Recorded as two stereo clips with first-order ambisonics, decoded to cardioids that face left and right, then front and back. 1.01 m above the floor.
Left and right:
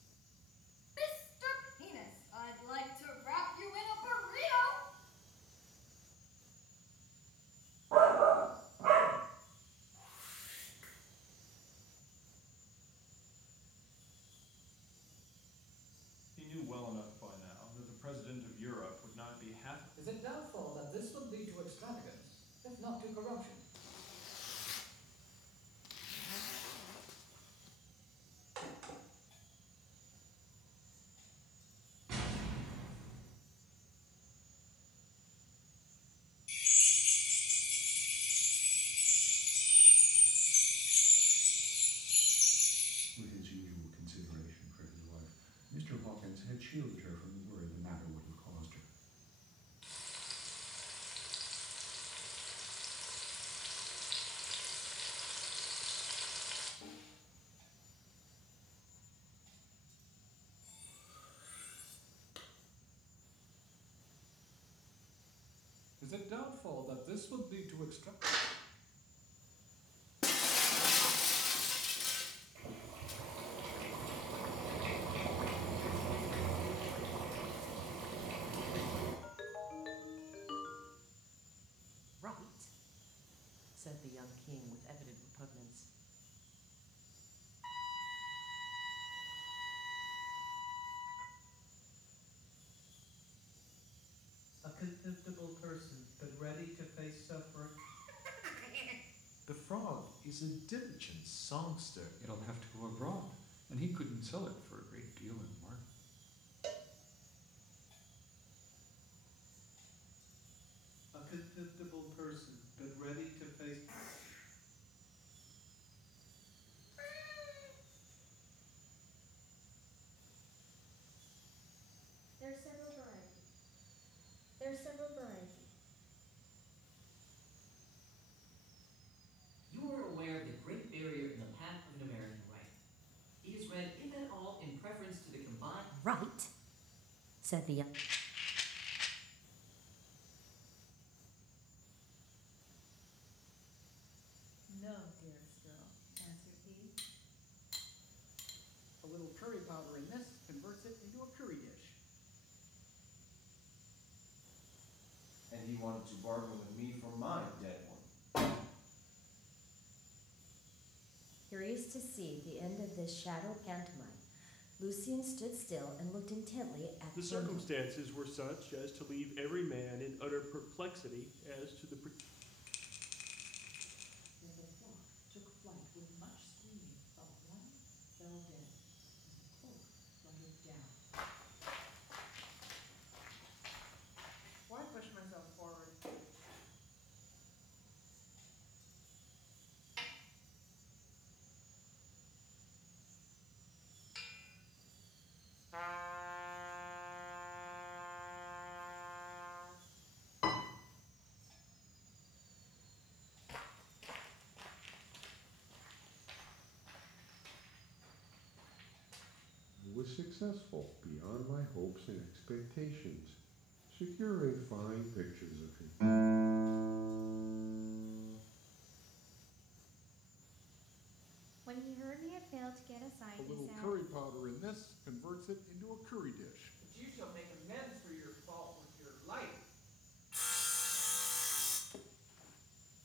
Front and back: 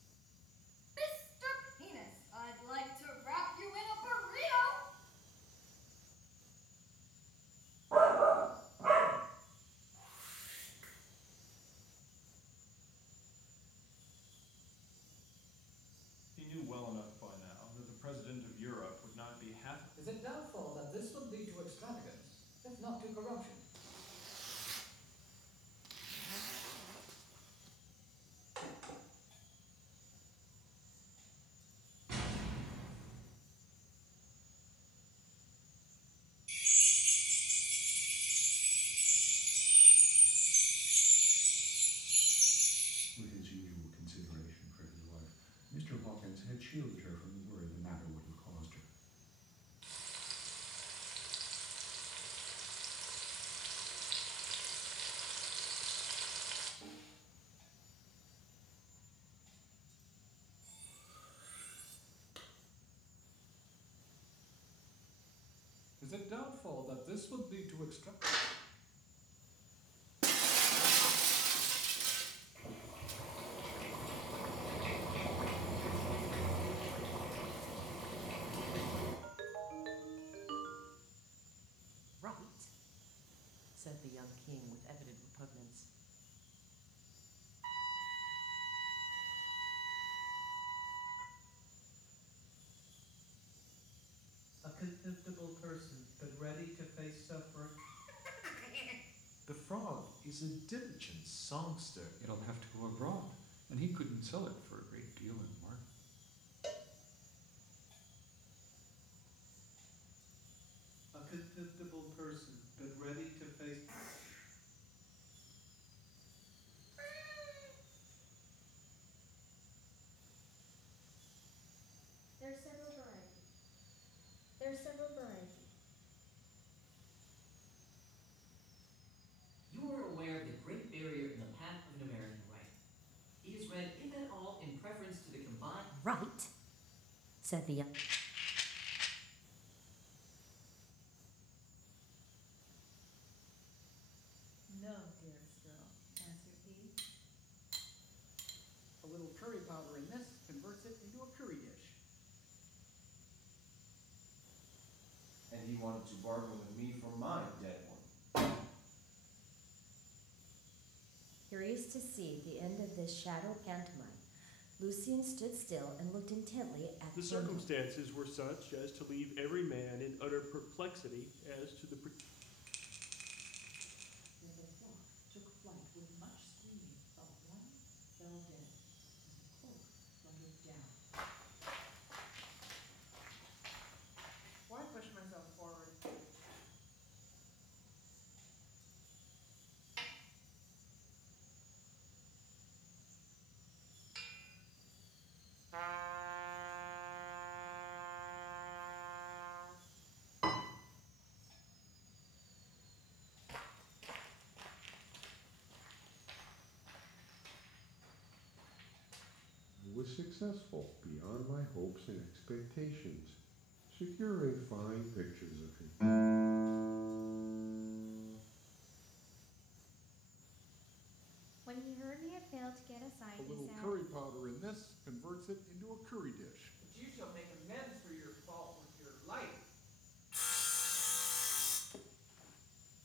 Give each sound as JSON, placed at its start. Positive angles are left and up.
{"t": 1.0, "sound": "a shout", "azimuth_deg": 130, "distance_m": 0.6}
{"t": 7.9, "sound": "a shout", "azimuth_deg": -115, "distance_m": 0.7}
{"t": 9.9, "sound": "a whoosh", "azimuth_deg": 140, "distance_m": 3.0}
{"t": 16.4, "sound": "a man speaking", "azimuth_deg": 15, "distance_m": 1.1}
{"t": 20.0, "sound": "a man speaking", "azimuth_deg": -110, "distance_m": 3.5}
{"t": 23.7, "sound": "a zipper", "azimuth_deg": 120, "distance_m": 0.6}
{"t": 28.6, "sound": "a crack", "azimuth_deg": -130, "distance_m": 2.5}
{"t": 32.1, "sound": "an explosion", "azimuth_deg": -135, "distance_m": 3.5}
{"t": 36.5, "sound": "a drill", "azimuth_deg": 125, "distance_m": 3.0}
{"t": 43.2, "sound": "a man speaking", "azimuth_deg": -75, "distance_m": 1.5}
{"t": 49.8, "sound": "frying", "azimuth_deg": 175, "distance_m": 0.8}
{"t": 56.8, "sound": "a snare drum", "azimuth_deg": 100, "distance_m": 2.5}
{"t": 60.6, "sound": "cutlery clinking", "azimuth_deg": 150, "distance_m": 1.3}
{"t": 62.4, "sound": "a clap", "azimuth_deg": 90, "distance_m": 1.3}
{"t": 66.0, "sound": "a man speaking", "azimuth_deg": -100, "distance_m": 1.1}
{"t": 68.2, "sound": "crumpling", "azimuth_deg": -130, "distance_m": 4.5}
{"t": 70.2, "sound": "breaking glass", "azimuth_deg": 155, "distance_m": 0.8}
{"t": 72.5, "sound": "boiling", "azimuth_deg": -85, "distance_m": 4.0}
{"t": 79.2, "sound": "a ringtone", "azimuth_deg": 155, "distance_m": 0.7}
{"t": 82.1, "sound": "a woman speaking", "azimuth_deg": -155, "distance_m": 0.8}
{"t": 87.6, "sound": "a trumpet", "azimuth_deg": 175, "distance_m": 0.7}
{"t": 94.6, "sound": "a man speaking", "azimuth_deg": 80, "distance_m": 3.0}
{"t": 97.8, "sound": "laughter", "azimuth_deg": -75, "distance_m": 1.2}
{"t": 99.5, "sound": "a man speaking", "azimuth_deg": 85, "distance_m": 1.0}
{"t": 102.2, "sound": "a man speaking", "azimuth_deg": -175, "distance_m": 1.1}
{"t": 106.6, "sound": "a cowbell", "azimuth_deg": -90, "distance_m": 0.7}
{"t": 111.1, "sound": "a man speaking", "azimuth_deg": 105, "distance_m": 2.5}
{"t": 113.9, "sound": "a gunshot", "azimuth_deg": 90, "distance_m": 3.0}
{"t": 116.7, "sound": "a cat meowing", "azimuth_deg": 120, "distance_m": 1.6}
{"t": 122.4, "sound": "a woman speaking", "azimuth_deg": -115, "distance_m": 2.0}
{"t": 124.6, "sound": "a woman speaking", "azimuth_deg": -15, "distance_m": 0.8}
{"t": 129.7, "sound": "a man speaking", "azimuth_deg": -95, "distance_m": 3.5}
{"t": 135.9, "sound": "a woman speaking", "azimuth_deg": -105, "distance_m": 0.5}
{"t": 137.9, "sound": "a rattle", "azimuth_deg": 40, "distance_m": 0.6}
{"t": 144.7, "sound": "a woman speaking", "azimuth_deg": 80, "distance_m": 1.3}
{"t": 146.2, "sound": "cutlery clinking", "azimuth_deg": 165, "distance_m": 1.0}
{"t": 149.0, "sound": "a man speaking", "azimuth_deg": 70, "distance_m": 1.1}
{"t": 155.5, "sound": "a man speaking", "azimuth_deg": 125, "distance_m": 1.6}
{"t": 158.3, "sound": "a door slam", "azimuth_deg": 150, "distance_m": 2.5}
{"t": 161.5, "sound": "a woman speaking", "azimuth_deg": 165, "distance_m": 1.0}
{"t": 167.2, "sound": "a man speaking", "azimuth_deg": 5, "distance_m": 0.7}
{"t": 172.2, "sound": "a bell", "azimuth_deg": 115, "distance_m": 0.5}
{"t": 174.4, "sound": "a woman speaking", "azimuth_deg": 135, "distance_m": 1.6}
{"t": 181.1, "sound": "footsteps", "azimuth_deg": 80, "distance_m": 2.0}
{"t": 184.7, "sound": "a woman speaking", "azimuth_deg": 65, "distance_m": 1.6}
{"t": 186.0, "sound": "a splash", "azimuth_deg": -175, "distance_m": 2.0}
{"t": 190.0, "sound": "a snare drum", "azimuth_deg": -145, "distance_m": 3.0}
{"t": 194.2, "sound": "a bell", "azimuth_deg": 150, "distance_m": 0.8}
{"t": 195.7, "sound": "a trumpet", "azimuth_deg": 175, "distance_m": 0.6}
{"t": 200.4, "sound": "a piano", "azimuth_deg": 125, "distance_m": 1.8}
{"t": 203.4, "sound": "footsteps", "azimuth_deg": 120, "distance_m": 1.0}
{"t": 209.8, "sound": "a man speaking", "azimuth_deg": -125, "distance_m": 0.7}
{"t": 216.0, "sound": "a guitar", "azimuth_deg": -90, "distance_m": 3.0}
{"t": 221.7, "sound": "a woman speaking", "azimuth_deg": -85, "distance_m": 0.7}
{"t": 223.4, "sound": "a man speaking", "azimuth_deg": 105, "distance_m": 0.7}
{"t": 226.8, "sound": "a woman speaking", "azimuth_deg": -105, "distance_m": 3.5}
{"t": 230.3, "sound": "sawing", "azimuth_deg": 25, "distance_m": 0.7}
{"t": 231.9, "sound": "a splash", "azimuth_deg": 50, "distance_m": 0.6}